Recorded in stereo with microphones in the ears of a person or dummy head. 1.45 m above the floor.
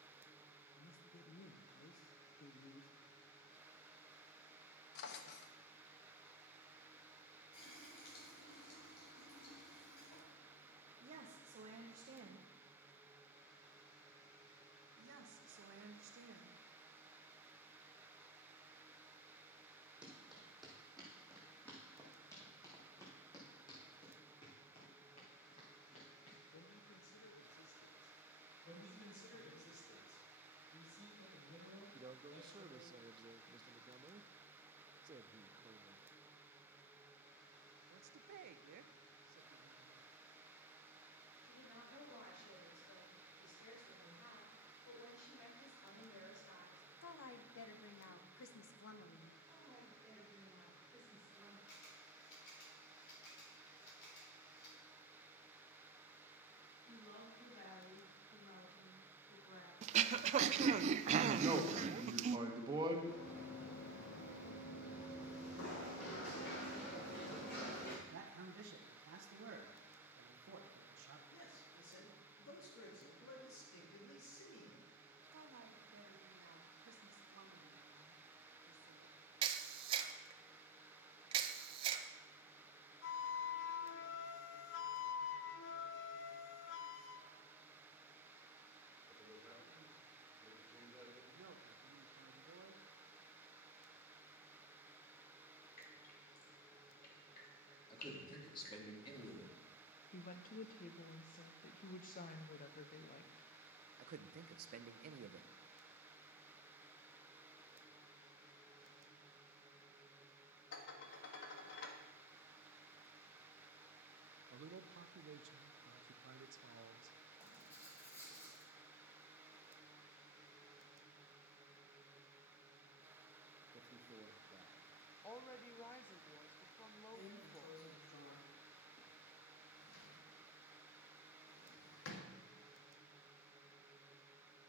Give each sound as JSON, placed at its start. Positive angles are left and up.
{"t": 0.8, "sound": "a man speaking", "side_deg": 40, "distance_m": 0.8}
{"t": 5.0, "sound": "a drawer", "side_deg": 60, "distance_m": 1.0}
{"t": 7.5, "sound": "a running tap", "side_deg": 60, "distance_m": 5.5}
{"t": 11.0, "sound": "a woman speaking", "side_deg": -45, "distance_m": 0.9}
{"t": 15.0, "sound": "a woman speaking", "side_deg": -70, "distance_m": 1.2}
{"t": 20.0, "sound": "running footsteps", "side_deg": -5, "distance_m": 3.5}
{"t": 26.5, "sound": "a man speaking", "side_deg": 70, "distance_m": 1.0}
{"t": 28.6, "sound": "a man speaking", "side_deg": 65, "distance_m": 6.5}
{"t": 31.9, "sound": "a man speaking", "side_deg": -25, "distance_m": 0.6}
{"t": 37.9, "sound": "a woman speaking", "side_deg": -60, "distance_m": 0.6}
{"t": 41.4, "sound": "a woman speaking", "side_deg": 85, "distance_m": 5.5}
{"t": 47.0, "sound": "a woman speaking", "side_deg": 75, "distance_m": 1.0}
{"t": 49.5, "sound": "a woman speaking", "side_deg": 0, "distance_m": 5.0}
{"t": 51.7, "sound": "a camera shutter", "side_deg": 55, "distance_m": 4.5}
{"t": 56.9, "sound": "a woman speaking", "side_deg": 50, "distance_m": 6.5}
{"t": 59.8, "sound": "throat clearing", "side_deg": -40, "distance_m": 0.5}
{"t": 61.4, "sound": "a man speaking", "side_deg": -25, "distance_m": 1.6}
{"t": 63.1, "sound": "running footsteps", "side_deg": 40, "distance_m": 3.0}
{"t": 68.0, "sound": "a man speaking", "side_deg": -75, "distance_m": 1.3}
{"t": 71.3, "sound": "a man speaking", "side_deg": 75, "distance_m": 3.5}
{"t": 75.3, "sound": "a woman speaking", "side_deg": -70, "distance_m": 1.6}
{"t": 79.4, "sound": "a camera shutter", "side_deg": -35, "distance_m": 1.1}
{"t": 83.0, "sound": "a flute", "side_deg": 70, "distance_m": 0.7}
{"t": 89.1, "sound": "a man speaking", "side_deg": 5, "distance_m": 4.5}
{"t": 91.3, "sound": "a man speaking", "side_deg": -65, "distance_m": 0.9}
{"t": 95.8, "sound": "dripping", "side_deg": 45, "distance_m": 2.5}
{"t": 97.9, "sound": "a man speaking", "side_deg": 25, "distance_m": 2.5}
{"t": 100.1, "sound": "a woman speaking", "side_deg": 40, "distance_m": 0.8}
{"t": 104.0, "sound": "a man speaking", "side_deg": -50, "distance_m": 0.7}
{"t": 110.7, "sound": "dishes clattering", "side_deg": 60, "distance_m": 1.5}
{"t": 114.5, "sound": "a man speaking", "side_deg": -65, "distance_m": 0.6}
{"t": 117.4, "sound": "writing", "side_deg": 10, "distance_m": 5.0}
{"t": 123.7, "sound": "a man speaking", "side_deg": -15, "distance_m": 0.9}
{"t": 125.2, "sound": "a woman speaking", "side_deg": 10, "distance_m": 0.7}
{"t": 127.1, "sound": "a drawer", "side_deg": 75, "distance_m": 1.7}